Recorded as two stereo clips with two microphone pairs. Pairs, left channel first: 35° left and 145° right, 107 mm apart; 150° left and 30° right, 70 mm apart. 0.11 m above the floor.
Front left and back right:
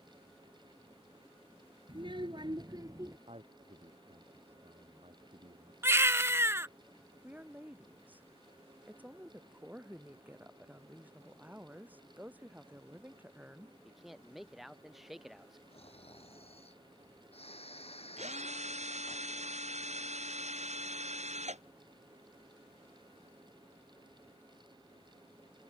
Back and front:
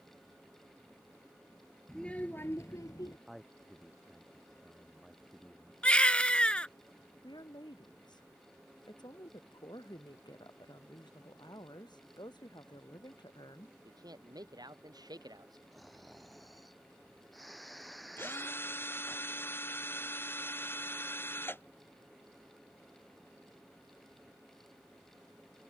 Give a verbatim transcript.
No one because I pity my pity. We are ladies. It's only the poor who need get up at unreasonable hours. Those who have their living to earn. If you can't make it out, then shake it out.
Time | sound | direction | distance
1.9 | a child speaking | 125° right | ?
3.3 | a man speaking | 115° right | ?
5.8 | a baby crying | 165° right | ?
7.2 | a woman speaking | 140° left | ?
13.8 | a man speaking | 55° right | ?
15.7 | snoring | 65° left | ?
18.2 | a drill | 150° right | ?